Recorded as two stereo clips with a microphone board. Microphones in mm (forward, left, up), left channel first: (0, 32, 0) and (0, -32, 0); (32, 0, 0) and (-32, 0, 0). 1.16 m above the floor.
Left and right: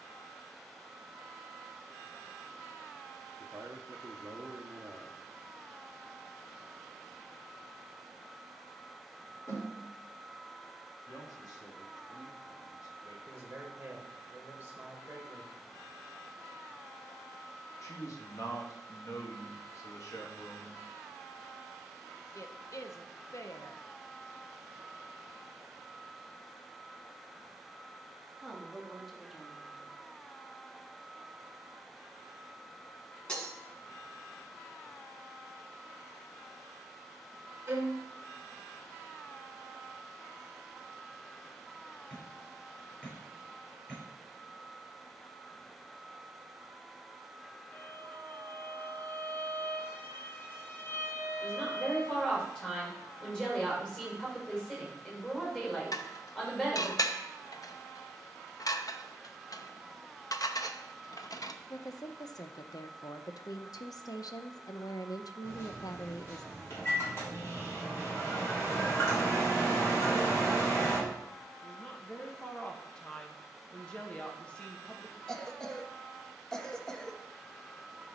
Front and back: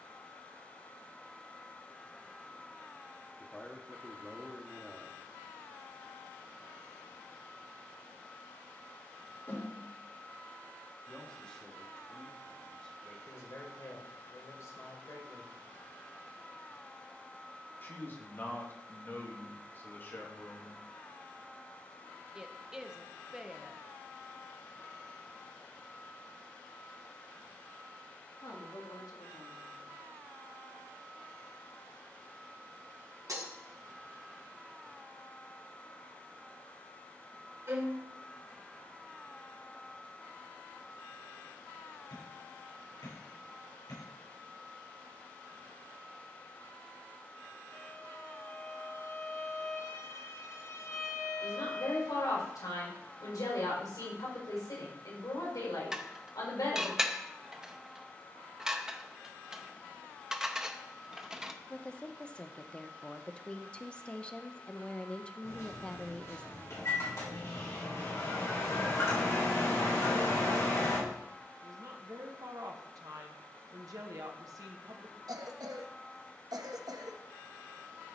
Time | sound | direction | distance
3.4 | a man speaking | 65° right | 0.9 m
9.5 | a snare drum | 50° left | 4 m
11.1 | a man speaking | 80° left | 2.0 m
13.3 | a man speaking | 25° right | 1.6 m
17.8 | a man speaking | 55° left | 1.9 m
22.4 | a woman speaking | 105° left | 0.9 m
28.4 | a woman speaking | straight ahead | 1.6 m
33.3 | breaking glass | 165° left | 3 m
37.7 | a violin | 140° right | 1.7 m
42.1 | hammering | 15° left | 5.5 m
47.7 | a violin | 40° left | 1.1 m
51.4 | a woman speaking | 10° left | 4.5 m
55.9 | dishes clattering | 100° left | 0.6 m
61.7 | a woman speaking | 70° left | 0.6 m
65.4 | a microwave | 40° left | 3.5 m
71.6 | a woman speaking | 165° left | 1.4 m
75.3 | a cough | 170° left | 1.1 m